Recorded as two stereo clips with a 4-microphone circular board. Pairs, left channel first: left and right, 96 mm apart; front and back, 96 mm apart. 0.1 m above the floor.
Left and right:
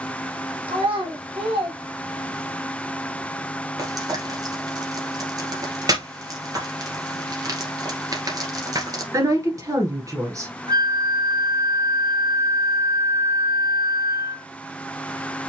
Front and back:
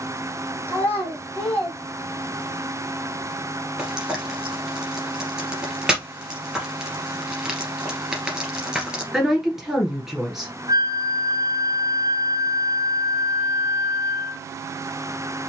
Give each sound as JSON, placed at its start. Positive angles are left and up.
{"t": 0.7, "sound": "a child speaking", "azimuth_deg": -70, "distance_m": 3.5}
{"t": 3.8, "sound": "frying", "azimuth_deg": -105, "distance_m": 2.0}
{"t": 9.1, "sound": "a woman speaking", "azimuth_deg": -100, "distance_m": 1.9}
{"t": 10.7, "sound": "a flute", "azimuth_deg": -130, "distance_m": 1.0}